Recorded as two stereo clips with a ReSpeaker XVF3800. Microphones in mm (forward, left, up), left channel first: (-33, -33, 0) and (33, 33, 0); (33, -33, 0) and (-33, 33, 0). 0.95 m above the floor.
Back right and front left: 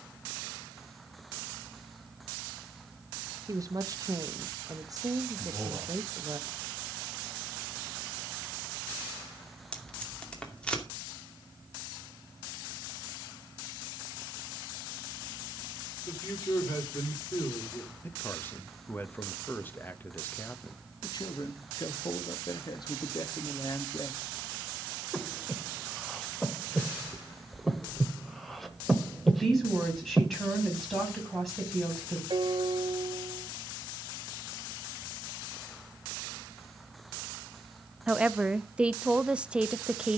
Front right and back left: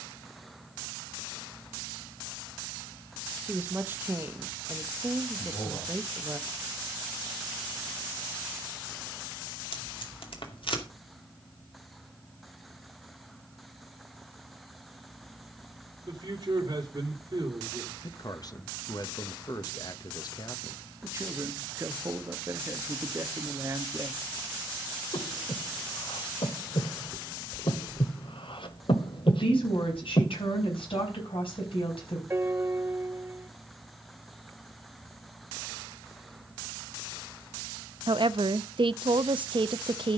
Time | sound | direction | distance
3.5 | a woman speaking | 75° left | 0.9 m
5.4 | a man speaking | 10° right | 7.5 m
9.7 | tape being pulled | 55° right | 2.5 m
16.1 | a man speaking | straight behind | 2.5 m
18.0 | a man speaking | 70° right | 1.1 m
21.0 | a man speaking | 170° right | 1.2 m
25.1 | breathing | 45° right | 1.4 m
29.2 | a woman speaking | 45° right | 5.5 m
32.3 | a piano | 70° left | 0.6 m
38.1 | a woman speaking | 125° left | 0.7 m